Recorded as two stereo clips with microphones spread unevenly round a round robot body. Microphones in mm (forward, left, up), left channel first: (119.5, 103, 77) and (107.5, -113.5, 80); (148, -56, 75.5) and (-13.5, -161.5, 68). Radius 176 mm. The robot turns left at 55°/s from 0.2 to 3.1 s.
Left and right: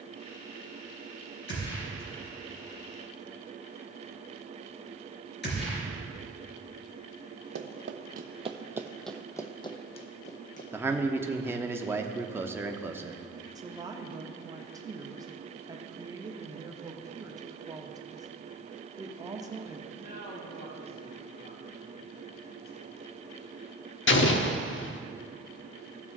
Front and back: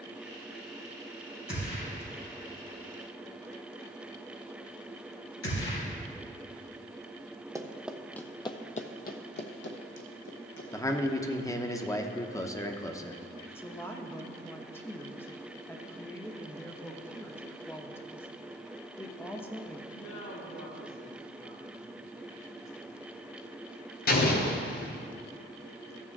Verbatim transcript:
The harmony between him and his wife grew closer and closer. It's a lot about why tears have created in their vocal qualities. It also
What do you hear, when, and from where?
1.5 s a gunshot: 135° left, 3.5 m; by 5.9 s 45° left, 3.5 m
7.5 s running footsteps: 70° right, 1.1 m; by 10.6 s 30° left, 1.8 m
10.7 s a man speaking: 25° right, 0.9 m
13.6 s a woman speaking: 40° right, 1.1 m
19.9 s a woman speaking: 45° left, 3 m
24.1 s an explosion: 70° left, 0.8 m